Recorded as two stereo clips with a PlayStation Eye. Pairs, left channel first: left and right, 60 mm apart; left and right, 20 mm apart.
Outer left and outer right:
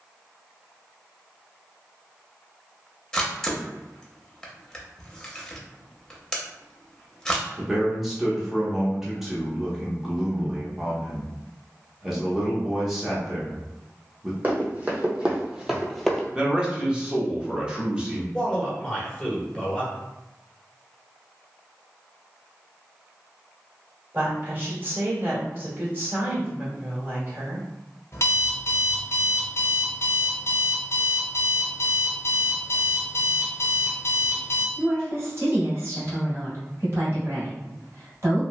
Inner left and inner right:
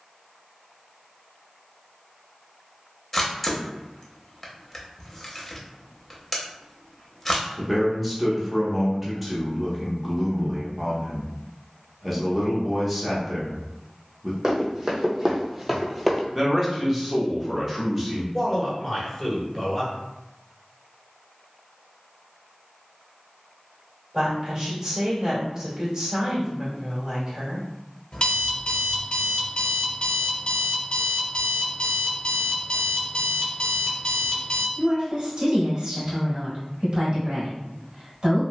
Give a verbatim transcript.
The Baron stood for a moment or two looking gloomily upon him, as the little boy sat there with then rested his soul for a true seaman. Swallow up my food, Boa. But I should say that was a good sign from a girl like her. You are fastidious, Chateau Renaud, replied Debray, though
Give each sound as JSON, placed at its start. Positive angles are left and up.
{"t": 3.1, "sound": "a camera shutter", "side_deg": 15, "distance_m": 0.7}
{"t": 7.6, "sound": "a man speaking", "side_deg": -5, "distance_m": 0.8}
{"t": 14.4, "sound": "running footsteps", "side_deg": -30, "distance_m": 1.2}
{"t": 16.3, "sound": "a man speaking", "side_deg": -15, "distance_m": 0.8}
{"t": 18.3, "sound": "a man speaking", "side_deg": 20, "distance_m": 1.0}
{"t": 24.1, "sound": "a woman speaking", "side_deg": -35, "distance_m": 1.6}
{"t": 28.1, "sound": "an alarm clock", "side_deg": 50, "distance_m": 0.7}
{"t": 34.8, "sound": "a woman speaking", "side_deg": -50, "distance_m": 1.7}